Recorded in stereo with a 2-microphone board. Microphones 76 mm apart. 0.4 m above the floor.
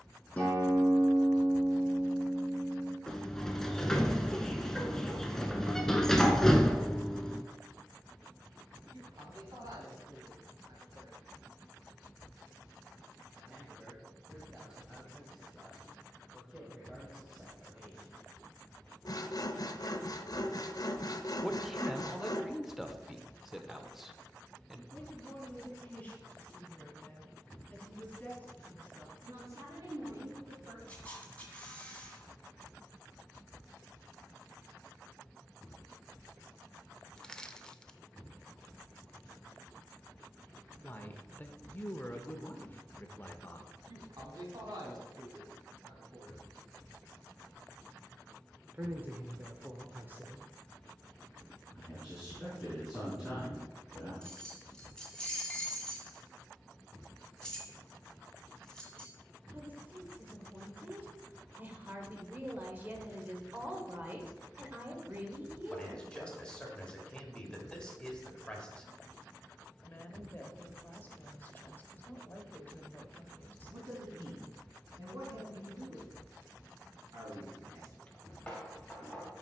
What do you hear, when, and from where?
0.4 s a guitar: 15° left (ahead or behind), 3.5 m
3.1 s a sliding door: 5° left (ahead or behind), 0.8 m
8.9 s a man speaking: 55° right (ahead or behind), 3 m
13.3 s a man speaking: 10° right (ahead or behind), 1.7 m
19.1 s sawing: 55° left (ahead or behind), 0.7 m
21.4 s a man speaking: 5° right (ahead or behind), 0.8 m
24.9 s a woman speaking: 20° left (ahead or behind), 3.5 m
29.2 s a woman speaking: 45° right (ahead or behind), 4 m
30.9 s a camera shutter: 20° left (ahead or behind), 1.6 m
37.2 s crushing: 10° left (ahead or behind), 0.6 m
40.8 s a man speaking: 25° left (ahead or behind), 0.8 m
43.9 s a man speaking: 60° right (ahead or behind), 2.5 m
48.7 s a man speaking: 25° right (ahead or behind), 0.8 m
51.7 s a man speaking: 10° right (ahead or behind), 3.5 m
54.2 s keys jangling: 10° left (ahead or behind), 1.8 m
59.5 s a woman speaking: 25° right (ahead or behind), 1.6 m
65.7 s a man speaking: 10° left (ahead or behind), 1.9 m
69.8 s a woman speaking: 25° left (ahead or behind), 1.4 m
73.7 s a man speaking: 45° right (ahead or behind), 4 m
78.1 s footsteps: 15° left (ahead or behind), 3.5 m